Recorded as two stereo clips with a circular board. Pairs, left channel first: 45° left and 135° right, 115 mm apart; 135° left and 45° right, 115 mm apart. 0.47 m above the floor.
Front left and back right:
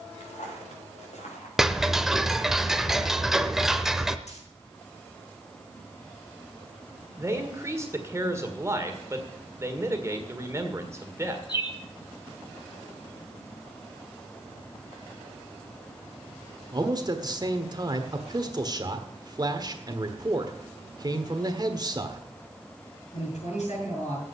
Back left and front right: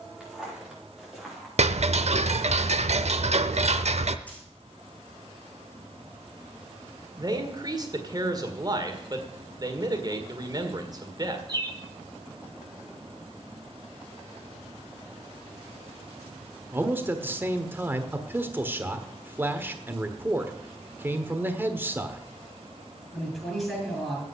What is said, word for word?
They increase the cares of life, but they mitigate the remembrance of death. Almost at the same time, a pistol shot, flash, and report came from the hedge side. On the twenty-second of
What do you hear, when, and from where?
0.2 s footsteps: 40° left, 6.5 m; by 1.5 s 45° left, 5.5 m
1.6 s ticking: 50° right, 0.6 m
4.3 s a dropped coin: 60° left, 2.0 m
7.2 s a man speaking: 80° right, 1.8 m
11.5 s a bird: 5° left, 1.9 m
16.7 s a man speaking: 105° right, 1.3 m
23.1 s a man speaking: 50° left, 7.5 m